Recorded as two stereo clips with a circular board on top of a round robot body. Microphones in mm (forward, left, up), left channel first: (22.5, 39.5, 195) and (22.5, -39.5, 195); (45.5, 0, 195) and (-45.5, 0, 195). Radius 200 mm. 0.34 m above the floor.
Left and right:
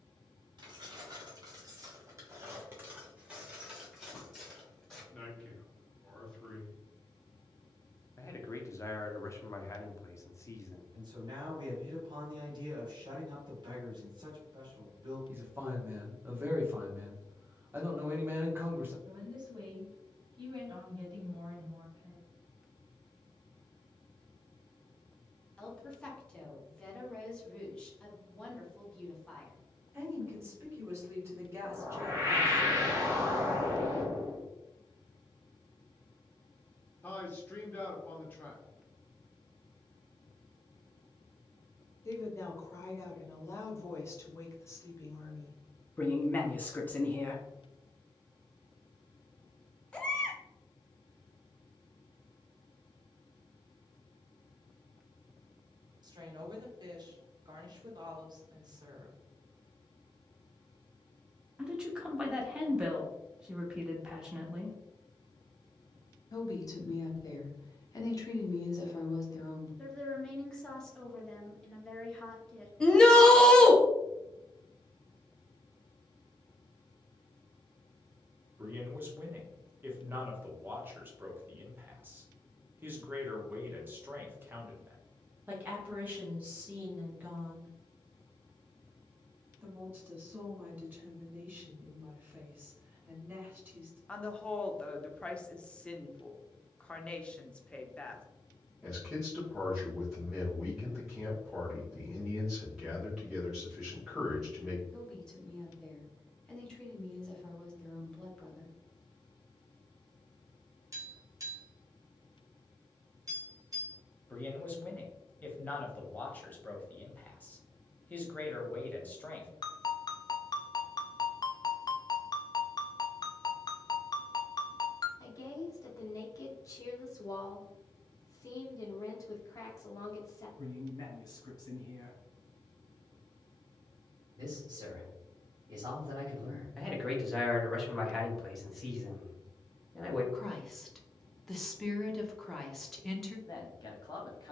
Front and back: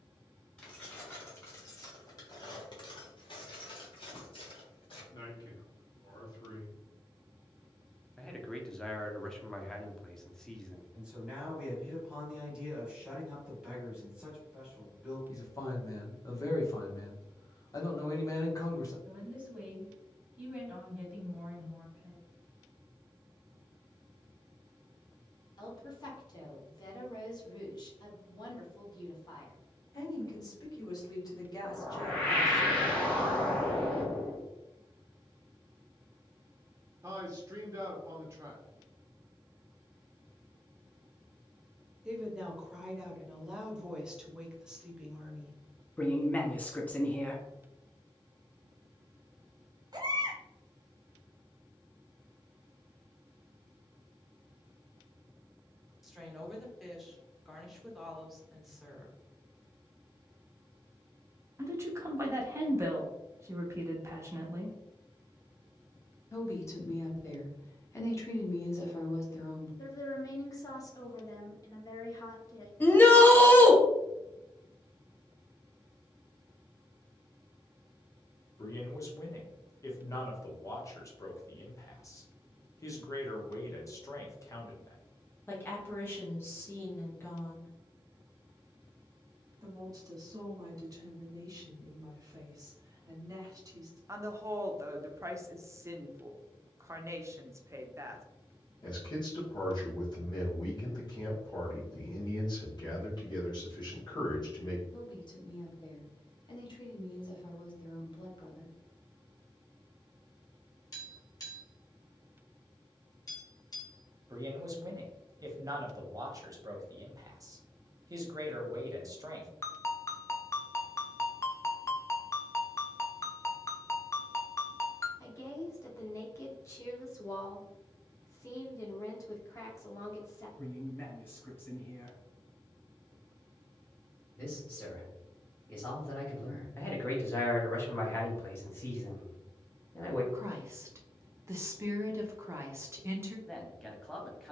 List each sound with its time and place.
0.6 s keys jangling: 75° right, 1.7 m; by 5.0 s 5° left, 2 m
5.1 s a man speaking: 15° left, 1.8 m
8.2 s a man speaking: 80° left, 1.0 m
10.9 s a man speaking: 90° right, 1.6 m
15.3 s a man speaking: 35° right, 1.3 m
19.1 s a woman speaking: 100° right, 1.5 m
25.6 s a woman speaking: 15° left, 1.6 m
29.9 s a woman speaking: 40° right, 2.0 m
31.6 s a whoosh: 60° right, 1.7 m
37.0 s a man speaking: 145° left, 0.9 m
42.0 s a woman speaking: 105° left, 1.2 m
46.0 s a man speaking: 55° left, 0.9 m
49.9 s a baby crying: 165° left, 1.1 m
56.0 s a woman speaking: 90° right, 1.3 m
61.6 s a woman speaking: 160° right, 1.1 m
66.3 s a woman speaking: 55° left, 1.4 m
69.8 s a woman speaking: 10° left, 1.3 m
72.8 s a shout: 25° left, 1.1 m
78.6 s a man speaking: 35° right, 1.3 m
85.5 s a woman speaking: 40° right, 1.4 m
89.6 s a woman speaking: 150° right, 1.7 m
94.1 s a woman speaking: 155° left, 0.9 m
98.8 s a man speaking: 5° right, 1.7 m
104.9 s a woman speaking: 10° left, 1.7 m
110.9 s tapping: 45° right, 1.7 m
114.3 s a man speaking: 150° left, 1.1 m
119.6 s a ringtone: 60° left, 0.6 m
125.2 s a woman speaking: 50° left, 1.5 m
130.6 s a man speaking: 65° left, 1.9 m
134.3 s a man speaking: 70° right, 1.8 m
136.8 s a man speaking: straight ahead, 1.5 m
140.3 s a woman speaking: 175° left, 0.9 m
143.5 s a man speaking: 85° left, 1.4 m